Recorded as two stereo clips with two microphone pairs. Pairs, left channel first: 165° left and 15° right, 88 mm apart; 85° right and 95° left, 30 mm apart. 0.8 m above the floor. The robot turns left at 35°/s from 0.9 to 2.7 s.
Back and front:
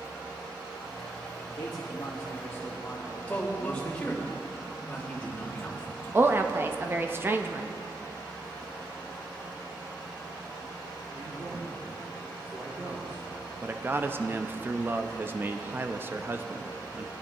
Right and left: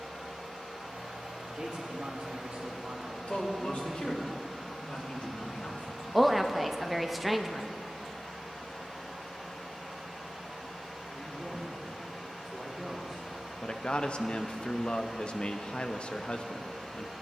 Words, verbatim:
Well, mostly cured. But he did not help. All our plays are very strange ones. But a goddess nymph through love has made Hylas her husband,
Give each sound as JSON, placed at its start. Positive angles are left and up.
{"t": 1.5, "sound": "a man speaking", "azimuth_deg": 145, "distance_m": 1.7}
{"t": 3.3, "sound": "a man speaking", "azimuth_deg": -120, "distance_m": 3.0}
{"t": 6.1, "sound": "a woman speaking", "azimuth_deg": 10, "distance_m": 0.6}
{"t": 11.1, "sound": "a man speaking", "azimuth_deg": 0, "distance_m": 2.0}
{"t": 13.6, "sound": "a man speaking", "azimuth_deg": -70, "distance_m": 0.5}